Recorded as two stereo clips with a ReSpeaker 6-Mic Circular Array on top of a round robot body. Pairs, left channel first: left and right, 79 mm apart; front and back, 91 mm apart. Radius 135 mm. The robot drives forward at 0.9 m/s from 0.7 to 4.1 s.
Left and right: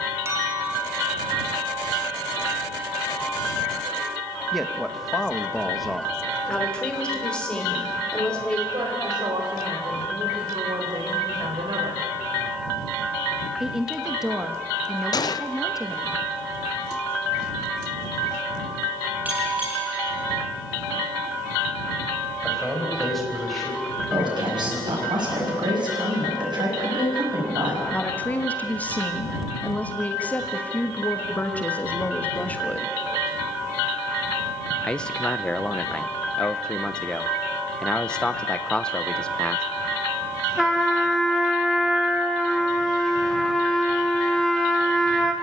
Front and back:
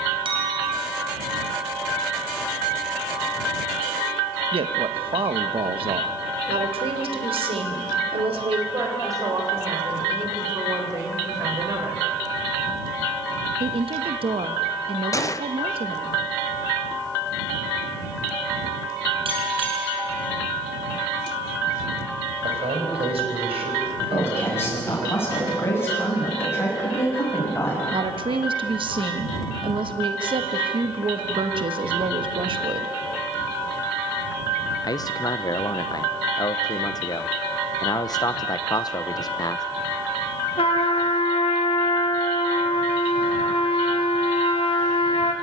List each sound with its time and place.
0.2 s a clink: 150° right, 3 m; by 1.6 s 155° right, 4 m
4.5 s a man speaking: straight behind, 0.9 m
6.5 s a woman speaking: 170° left, 3 m
8.7 s a woman speaking: 125° right, 4 m
13.6 s a woman speaking: 175° right, 1.1 m
15.1 s a gunshot: 55° left, 0.7 m
19.2 s a bell: 160° right, 8 m
22.4 s a man speaking: straight behind, 5 m
24.1 s a woman speaking: 65° right, 6.5 m
27.9 s a woman speaking: 160° left, 1.5 m
34.8 s a man speaking: 15° left, 0.9 m
40.6 s a trumpet: straight ahead, 3 m